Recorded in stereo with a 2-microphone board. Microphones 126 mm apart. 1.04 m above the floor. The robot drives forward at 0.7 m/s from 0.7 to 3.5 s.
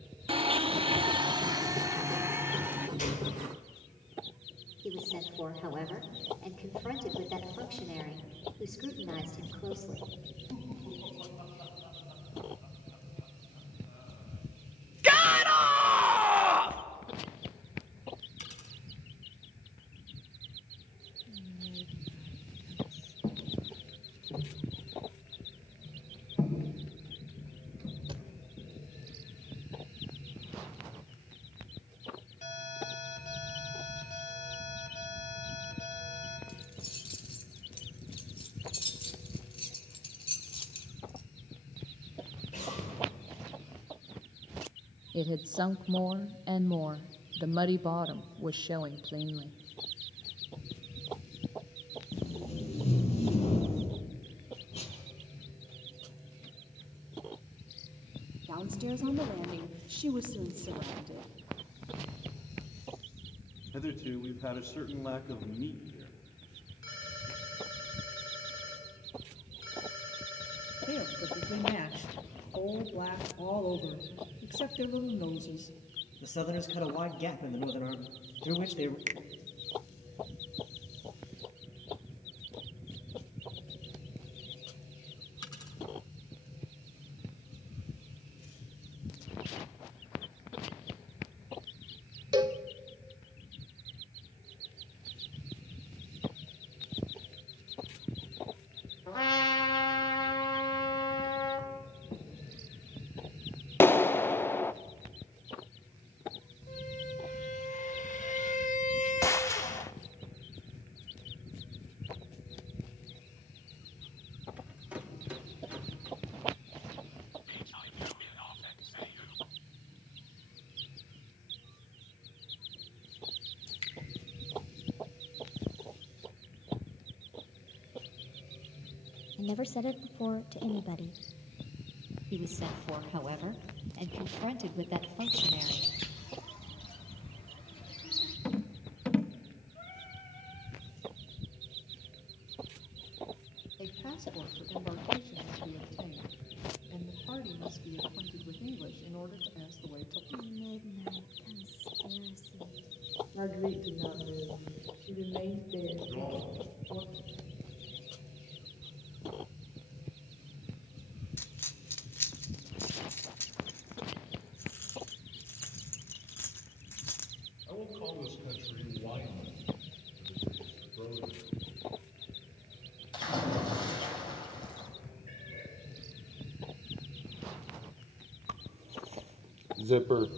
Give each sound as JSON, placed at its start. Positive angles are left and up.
{"t": 0.3, "sound": "a blender", "side_deg": -45, "distance_m": 0.6}
{"t": 3.0, "sound": "a gunshot", "side_deg": 85, "distance_m": 3.5}
{"t": 4.8, "sound": "a woman speaking", "side_deg": 5, "distance_m": 3.0}
{"t": 10.5, "sound": "laughter", "side_deg": 45, "distance_m": 7.5}
{"t": 15.0, "sound": "a shout", "side_deg": -10, "distance_m": 1.0}
{"t": 18.4, "sound": "a dropped coin", "side_deg": 75, "distance_m": 3.0}
{"t": 21.3, "sound": "whispering", "side_deg": 0, "distance_m": 0.9}
{"t": 23.2, "sound": "footsteps", "side_deg": 40, "distance_m": 3.0}
{"t": 28.1, "sound": "a thud", "side_deg": -40, "distance_m": 2.0}
{"t": 32.4, "sound": "an alarm", "side_deg": 70, "distance_m": 4.5}
{"t": 36.5, "sound": "keys jangling", "side_deg": 45, "distance_m": 2.0}
{"t": 42.5, "sound": "an explosion", "side_deg": 75, "distance_m": 4.0}
{"t": 45.1, "sound": "a woman speaking", "side_deg": -35, "distance_m": 0.7}
{"t": 52.1, "sound": "tape being pulled", "side_deg": 55, "distance_m": 4.0}
{"t": 58.5, "sound": "a woman speaking", "side_deg": -40, "distance_m": 1.7}
{"t": 63.7, "sound": "a man speaking", "side_deg": 20, "distance_m": 2.5}
{"t": 66.8, "sound": "a ringtone", "side_deg": 30, "distance_m": 9.0}
{"t": 70.9, "sound": "a woman speaking", "side_deg": 70, "distance_m": 1.7}
{"t": 76.2, "sound": "a man speaking", "side_deg": 65, "distance_m": 2.0}
{"t": 79.1, "sound": "a finger snap", "side_deg": -75, "distance_m": 0.5}
{"t": 85.4, "sound": "a dropped coin", "side_deg": 30, "distance_m": 3.0}
{"t": 92.3, "sound": "a cowbell", "side_deg": -35, "distance_m": 1.1}
{"t": 99.1, "sound": "a trumpet", "side_deg": 35, "distance_m": 2.5}
{"t": 102.1, "sound": "footsteps", "side_deg": 45, "distance_m": 3.5}
{"t": 103.8, "sound": "a clap", "side_deg": 15, "distance_m": 0.6}
{"t": 106.7, "sound": "a squeak", "side_deg": 80, "distance_m": 1.0}
{"t": 109.2, "sound": "a gunshot", "side_deg": 25, "distance_m": 0.6}
{"t": 114.6, "sound": "a rattle", "side_deg": -10, "distance_m": 2.5}
{"t": 117.5, "sound": "whispering", "side_deg": 40, "distance_m": 0.5}
{"t": 123.7, "sound": "dripping", "side_deg": 45, "distance_m": 3.0}
{"t": 129.4, "sound": "a woman speaking", "side_deg": 50, "distance_m": 0.6}
{"t": 132.3, "sound": "a woman speaking", "side_deg": -55, "distance_m": 1.3}
{"t": 135.2, "sound": "a bird", "side_deg": 45, "distance_m": 3.0}
{"t": 138.4, "sound": "a rattle", "side_deg": 10, "distance_m": 0.7}
{"t": 139.8, "sound": "singing", "side_deg": 60, "distance_m": 5.0}
{"t": 143.8, "sound": "a woman speaking", "side_deg": 35, "distance_m": 2.5}
{"t": 150.3, "sound": "whispering", "side_deg": 20, "distance_m": 1.0}
{"t": 153.3, "sound": "a woman speaking", "side_deg": 70, "distance_m": 4.0}
{"t": 156.0, "sound": "a man speaking", "side_deg": 50, "distance_m": 9.0}
{"t": 161.4, "sound": "a dropped coin", "side_deg": 20, "distance_m": 0.9}
{"t": 167.7, "sound": "a man speaking", "side_deg": 60, "distance_m": 5.5}
{"t": 173.1, "sound": "a splash", "side_deg": 35, "distance_m": 5.0}
{"t": 175.3, "sound": "a cat meowing", "side_deg": 65, "distance_m": 6.0}
{"t": 178.5, "sound": "a zipper", "side_deg": -55, "distance_m": 0.5}